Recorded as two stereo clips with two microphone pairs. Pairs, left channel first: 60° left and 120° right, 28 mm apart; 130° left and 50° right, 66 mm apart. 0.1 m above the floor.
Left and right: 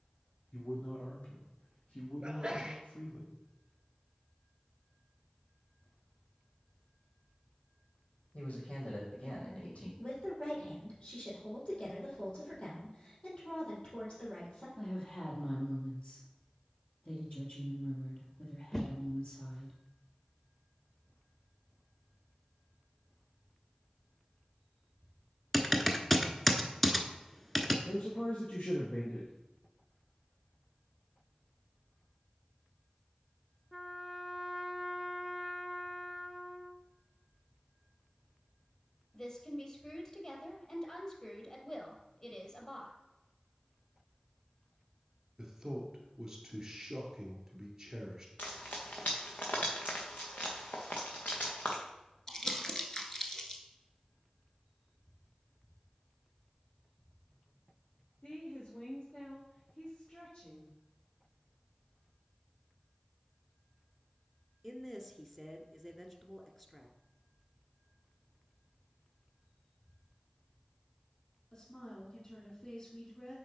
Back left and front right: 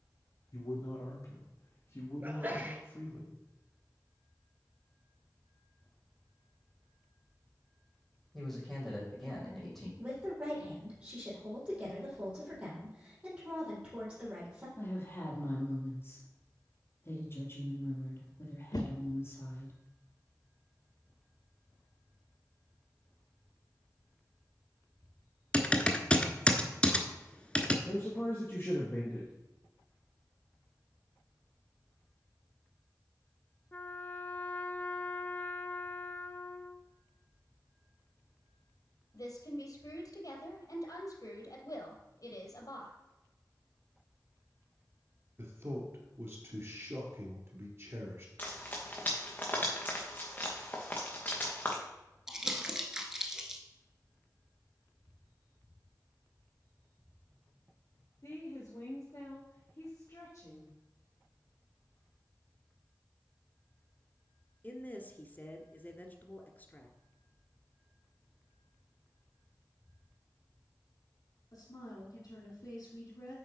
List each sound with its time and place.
0.5 s a man speaking: 100° left, 3.5 m; by 3.2 s 70° left, 5 m
2.2 s a sneeze: 90° right, 1.3 m
8.3 s a man speaking: 40° left, 4 m
10.0 s a woman speaking: 20° left, 4 m
14.8 s a woman speaking: 85° left, 2.5 m
18.7 s a whoosh: 135° left, 1.3 m
25.5 s typing on a keyboard: 135° left, 0.9 m
27.9 s a man speaking: 75° left, 2.5 m
33.7 s a trumpet: 150° left, 0.5 m
39.1 s a woman speaking: 125° left, 2.5 m
45.4 s a man speaking: 45° right, 2 m
48.4 s frying: 65° left, 2 m
52.3 s crumpling: 25° left, 1.2 m
58.2 s a woman speaking: 90° left, 4 m
64.6 s a woman speaking: 135° left, 1.2 m
71.5 s a woman speaking: 120° left, 4.5 m